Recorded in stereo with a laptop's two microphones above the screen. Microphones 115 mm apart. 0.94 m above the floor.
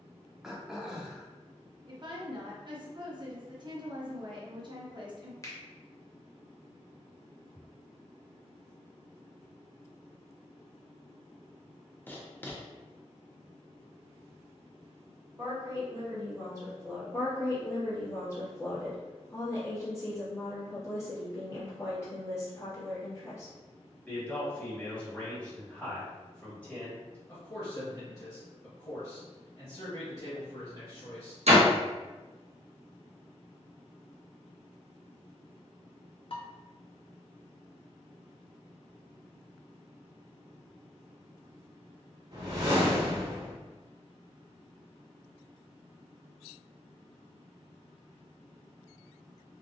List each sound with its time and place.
0.4 s throat clearing: 5° right (ahead or behind), 0.5 m
1.9 s a woman speaking: 40° right (ahead or behind), 0.6 m
5.4 s a finger snap: 30° left (ahead or behind), 0.6 m
12.1 s writing: 15° left (ahead or behind), 0.5 m
15.4 s a woman speaking: 30° right (ahead or behind), 1.5 m
17.1 s a woman speaking: 25° left (ahead or behind), 1.1 m
24.1 s a man speaking: 15° left (ahead or behind), 1.5 m
27.3 s a man speaking: 30° left (ahead or behind), 1.0 m
31.5 s a door slam: 70° right (ahead or behind), 0.9 m
36.3 s dishes clattering: 50° left (ahead or behind), 0.6 m
42.3 s a whoosh: 45° right (ahead or behind), 1.2 m